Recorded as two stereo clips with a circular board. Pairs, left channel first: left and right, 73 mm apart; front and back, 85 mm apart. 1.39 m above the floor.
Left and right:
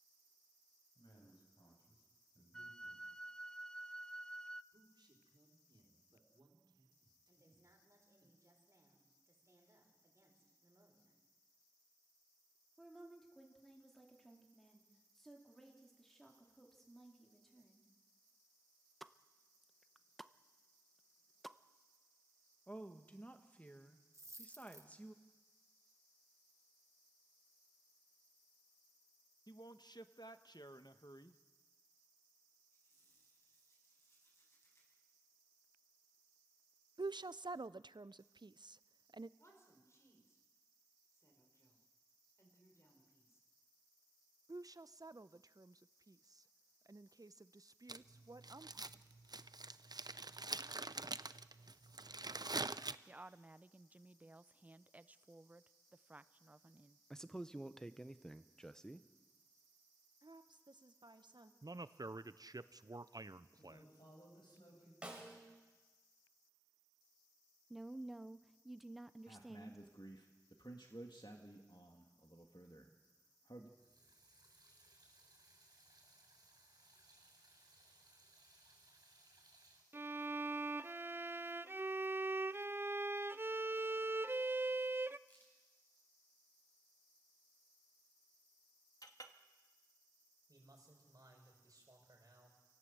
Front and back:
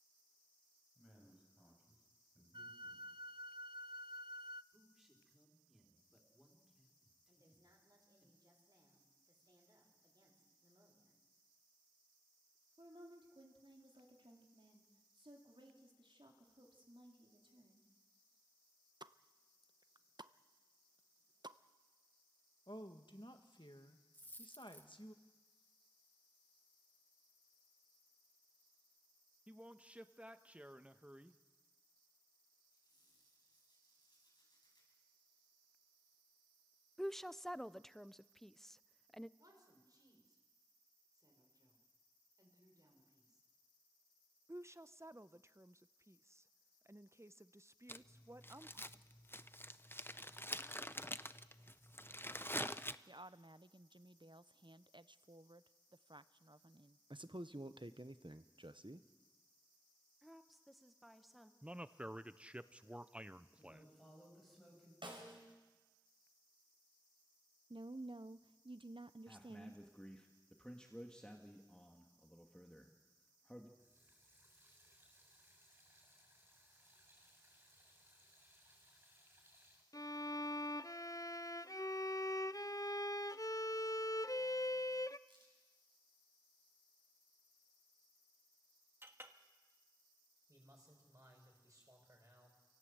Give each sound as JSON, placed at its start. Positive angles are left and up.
{"t": 0.9, "sound": "a man speaking", "azimuth_deg": 100, "distance_m": 8.0}
{"t": 2.5, "sound": "a flute", "azimuth_deg": 170, "distance_m": 0.5}
{"t": 4.7, "sound": "a man speaking", "azimuth_deg": -95, "distance_m": 3.5}
{"t": 7.3, "sound": "a woman speaking", "azimuth_deg": -140, "distance_m": 5.5}
{"t": 12.8, "sound": "a woman speaking", "azimuth_deg": 175, "distance_m": 4.0}
{"t": 19.0, "sound": "a pop", "azimuth_deg": 180, "distance_m": 0.6}
{"t": 22.7, "sound": "a woman speaking", "azimuth_deg": 20, "distance_m": 1.8}
{"t": 24.1, "sound": "a dropped coin", "azimuth_deg": -60, "distance_m": 0.9}
{"t": 29.5, "sound": "a man speaking", "azimuth_deg": 105, "distance_m": 1.0}
{"t": 32.7, "sound": "a squeak", "azimuth_deg": 40, "distance_m": 8.0}
{"t": 37.0, "sound": "a woman speaking", "azimuth_deg": -85, "distance_m": 0.6}
{"t": 39.4, "sound": "a woman speaking", "azimuth_deg": 140, "distance_m": 5.0}
{"t": 44.5, "sound": "a woman speaking", "azimuth_deg": -125, "distance_m": 0.6}
{"t": 47.9, "sound": "crumpling", "azimuth_deg": -60, "distance_m": 0.6}
{"t": 53.1, "sound": "a woman speaking", "azimuth_deg": -160, "distance_m": 0.6}
{"t": 57.1, "sound": "a man speaking", "azimuth_deg": 170, "distance_m": 0.9}
{"t": 60.2, "sound": "a woman speaking", "azimuth_deg": -90, "distance_m": 1.2}
{"t": 61.6, "sound": "a man speaking", "azimuth_deg": -105, "distance_m": 0.7}
{"t": 63.6, "sound": "a woman speaking", "azimuth_deg": 90, "distance_m": 9.0}
{"t": 65.0, "sound": "a snare drum", "azimuth_deg": -165, "distance_m": 5.0}
{"t": 67.7, "sound": "a woman speaking", "azimuth_deg": 180, "distance_m": 0.6}
{"t": 69.3, "sound": "a man speaking", "azimuth_deg": 80, "distance_m": 1.8}
{"t": 73.8, "sound": "a running tap", "azimuth_deg": -115, "distance_m": 6.5}
{"t": 79.9, "sound": "a violin", "azimuth_deg": -35, "distance_m": 0.5}
{"t": 85.3, "sound": "a crack", "azimuth_deg": 160, "distance_m": 8.5}
{"t": 89.0, "sound": "a clink", "azimuth_deg": 120, "distance_m": 1.4}
{"t": 90.5, "sound": "a man speaking", "azimuth_deg": -130, "distance_m": 6.5}